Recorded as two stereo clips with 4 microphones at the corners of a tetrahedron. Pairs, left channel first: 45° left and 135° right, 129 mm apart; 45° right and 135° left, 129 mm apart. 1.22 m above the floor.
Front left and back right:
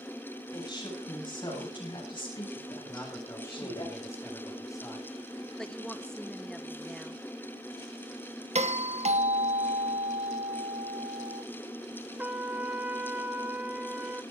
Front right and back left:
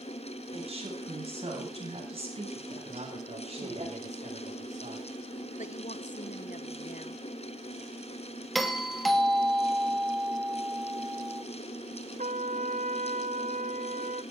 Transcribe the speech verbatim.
It shook me so to have to speak that. Not that they'll see that it's kind of what we thought. But you won't see many of them now.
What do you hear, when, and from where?
0.5 s a woman speaking: 95° left, 9.5 m
2.9 s a man speaking: 110° left, 4.5 m
5.6 s a woman speaking: 40° right, 1.4 m
8.6 s a doorbell: 135° right, 1.8 m
12.2 s a trumpet: 145° left, 1.0 m